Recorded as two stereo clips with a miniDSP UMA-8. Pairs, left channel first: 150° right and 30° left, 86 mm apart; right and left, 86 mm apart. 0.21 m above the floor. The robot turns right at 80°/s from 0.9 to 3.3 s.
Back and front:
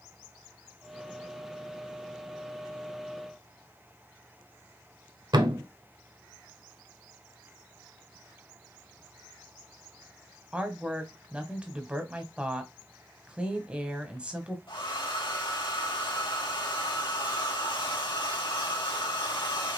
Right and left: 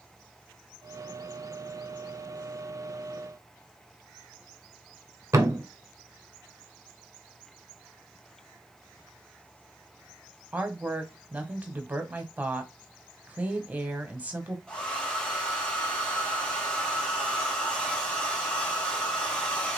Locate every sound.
5.3 s a thud: 45° left, 0.9 m
10.5 s a woman speaking: 75° left, 1.2 m
14.7 s a hair dryer: 170° right, 2.5 m